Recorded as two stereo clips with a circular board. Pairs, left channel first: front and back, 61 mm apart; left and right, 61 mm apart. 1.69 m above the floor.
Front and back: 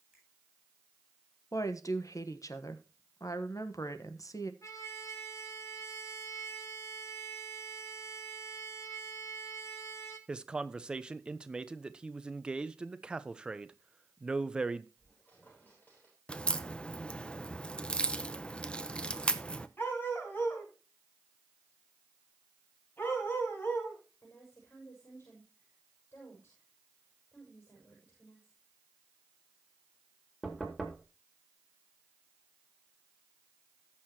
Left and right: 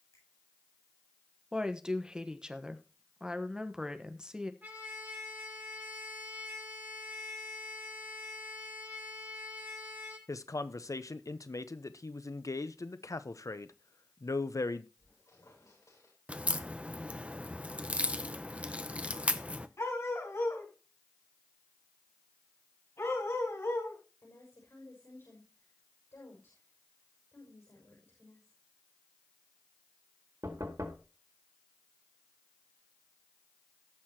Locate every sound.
0.1 s a finger snap: 100° left, 10 m
1.5 s a woman speaking: 15° right, 1.2 m
4.6 s a trumpet: 30° right, 4 m
10.3 s a man speaking: 110° left, 0.8 m
15.0 s a squeak: 65° left, 8 m
16.3 s a crack: 50° right, 0.7 m
19.8 s a dog barking: 55° left, 4 m
24.2 s a woman speaking: 50° left, 6 m
30.4 s knocking: 90° right, 2.5 m